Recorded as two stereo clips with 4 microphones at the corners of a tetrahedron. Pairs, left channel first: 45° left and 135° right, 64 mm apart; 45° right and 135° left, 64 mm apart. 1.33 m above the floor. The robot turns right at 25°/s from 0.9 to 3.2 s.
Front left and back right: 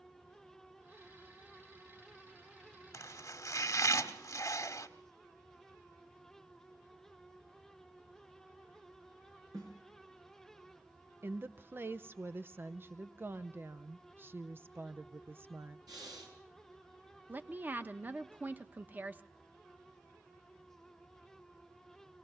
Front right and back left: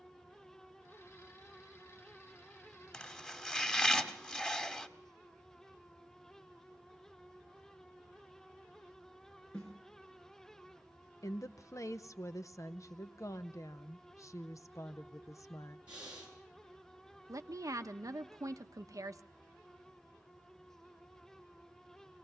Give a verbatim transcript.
In the place where the sun should have gone down, she responded with a smile. Let me add another point of comparison.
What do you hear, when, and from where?
2.9 s chopping: 25° left, 1.7 m; by 4.9 s 35° left, 1.7 m
9.5 s a snare drum: 115° right, 6.5 m
11.2 s a woman speaking: 80° right, 0.7 m
15.9 s breathing: 150° right, 7.5 m
17.3 s a woman speaking: 165° left, 0.9 m